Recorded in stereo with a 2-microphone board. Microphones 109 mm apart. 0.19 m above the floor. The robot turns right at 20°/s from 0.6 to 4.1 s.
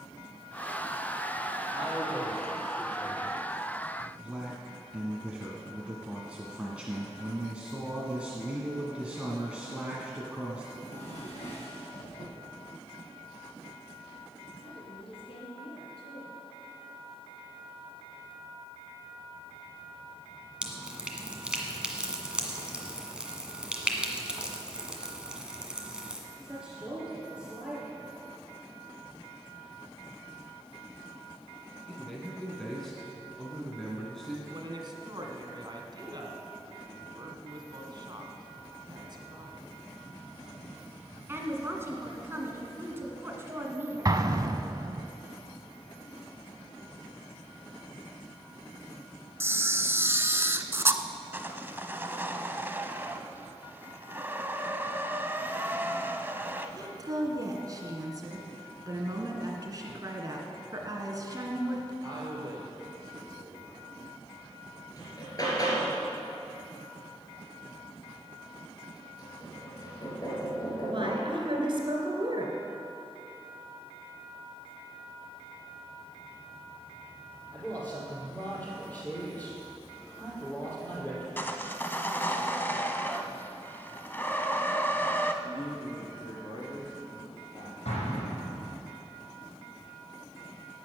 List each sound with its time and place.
1.7 s a man speaking: 135° left, 5.5 m; by 3.4 s 170° left, 5.5 m
4.2 s a man speaking: 10° right (ahead or behind), 1.6 m
10.8 s a drawer: 80° left, 5.5 m
14.6 s a woman speaking: 55° left (ahead or behind), 4 m
20.6 s dripping: 10° right (ahead or behind), 1.7 m
26.4 s a woman speaking: 10° right (ahead or behind), 3.5 m
31.9 s a man speaking: 5° left (ahead or behind), 2.0 m
34.5 s a man speaking: 40° right (ahead or behind), 1.9 m
41.3 s a woman speaking: 20° right (ahead or behind), 2 m
44.0 s an explosion: 35° right (ahead or behind), 0.7 m
49.4 s a camera shutter: 25° right (ahead or behind), 0.6 m
51.3 s sawing: 20° right (ahead or behind), 0.8 m
56.8 s a woman speaking: 35° right (ahead or behind), 2 m
62.0 s a man speaking: 35° right (ahead or behind), 4 m
65.0 s hammering: 35° left (ahead or behind), 3 m
70.8 s a woman speaking: 45° right (ahead or behind), 2.5 m
77.5 s a man speaking: 15° left (ahead or behind), 5.5 m
81.4 s sawing: 20° left (ahead or behind), 0.8 m
85.4 s a man speaking: 50° left (ahead or behind), 4.5 m
87.8 s an explosion: 80° left, 4 m